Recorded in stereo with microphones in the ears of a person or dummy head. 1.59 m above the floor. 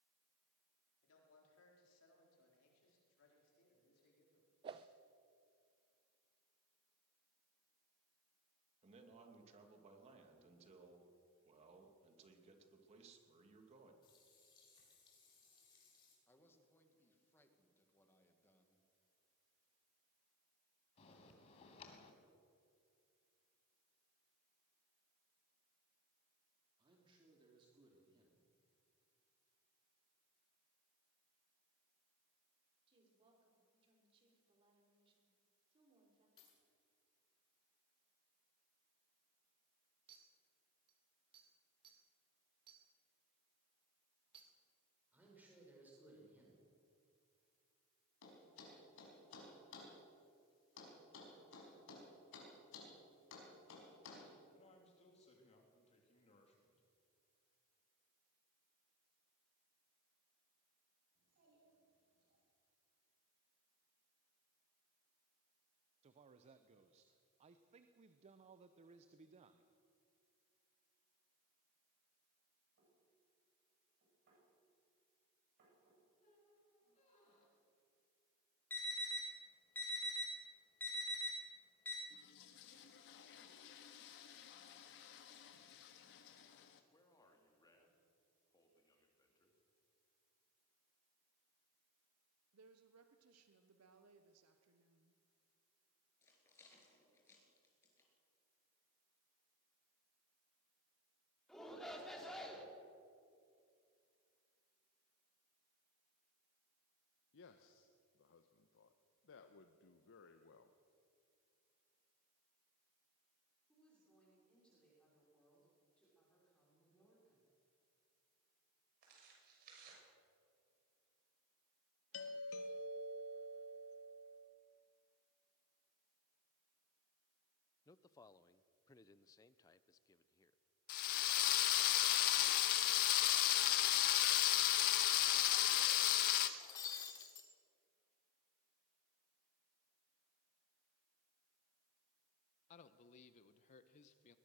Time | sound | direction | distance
1.0 | a man speaking | 75° left (ahead or behind) | 4.5 m
4.6 | a whoosh | 20° right (ahead or behind) | 0.6 m
8.8 | a man speaking | 40° right (ahead or behind) | 2.5 m
14.0 | a running tap | 25° left (ahead or behind) | 5 m
16.3 | a man speaking | 15° left (ahead or behind) | 2 m
21.0 | a bell | 35° left (ahead or behind) | 2.5 m
26.8 | a man speaking | 30° right (ahead or behind) | 3 m
32.9 | a woman speaking | 30° right (ahead or behind) | 5 m
36.4 | a dropped coin | 30° left (ahead or behind) | 7.5 m
40.1 | a clink | 30° right (ahead or behind) | 3 m
45.1 | a man speaking | 10° right (ahead or behind) | 6 m
48.2 | a thud | 70° left (ahead or behind) | 5 m
54.5 | a man speaking | 35° left (ahead or behind) | 3 m
61.1 | a child speaking | 50° right (ahead or behind) | 9.5 m
66.0 | a man speaking | 40° right (ahead or behind) | 1.0 m
72.8 | knocking | 55° right (ahead or behind) | 8 m
76.2 | a squeak | 40° left (ahead or behind) | 8 m
78.7 | an alarm | 10° left (ahead or behind) | 5 m
82.1 | a toilet flushing | 55° left (ahead or behind) | 1.4 m
86.9 | a man speaking | 25° left (ahead or behind) | 3 m
92.5 | a woman speaking | 85° right | 1.2 m
96.2 | a rattle | 15° left (ahead or behind) | 4.5 m
101.5 | a shout | centre (ahead or behind) | 4 m
107.3 | a man speaking | 65° left (ahead or behind) | 1.1 m
113.7 | a woman speaking | 10° left (ahead or behind) | 6 m
119.0 | tearing paper | 55° right (ahead or behind) | 6.5 m
122.1 | a doorbell | 80° left | 1.7 m
127.8 | a man speaking | 20° left (ahead or behind) | 0.6 m
130.9 | a drill | 50° left (ahead or behind) | 1.1 m
136.6 | breaking glass | 20° left (ahead or behind) | 1.4 m
142.7 | a man speaking | 40° left (ahead or behind) | 0.9 m